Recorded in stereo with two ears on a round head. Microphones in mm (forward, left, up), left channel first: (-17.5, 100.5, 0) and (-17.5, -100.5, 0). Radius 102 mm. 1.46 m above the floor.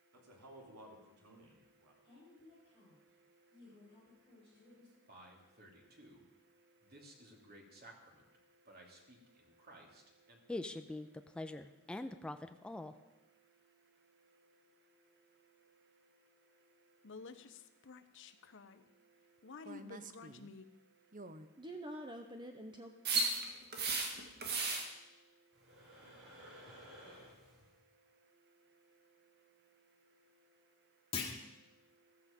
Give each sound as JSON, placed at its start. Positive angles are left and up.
{"t": 0.1, "sound": "a man speaking", "side_deg": -85, "distance_m": 3.5}
{"t": 2.0, "sound": "a woman speaking", "side_deg": -25, "distance_m": 6.5}
{"t": 5.1, "sound": "a man speaking", "side_deg": -50, "distance_m": 3.0}
{"t": 10.5, "sound": "a woman speaking", "side_deg": 5, "distance_m": 0.6}
{"t": 17.0, "sound": "a woman speaking", "side_deg": 55, "distance_m": 1.0}
{"t": 19.6, "sound": "a woman speaking", "side_deg": -35, "distance_m": 0.8}
{"t": 21.6, "sound": "a woman speaking", "side_deg": -20, "distance_m": 0.9}
{"t": 23.1, "sound": "a splash", "side_deg": -45, "distance_m": 2.0}
{"t": 25.5, "sound": "breathing", "side_deg": -75, "distance_m": 5.0}
{"t": 31.1, "sound": "a clunk", "side_deg": 25, "distance_m": 1.9}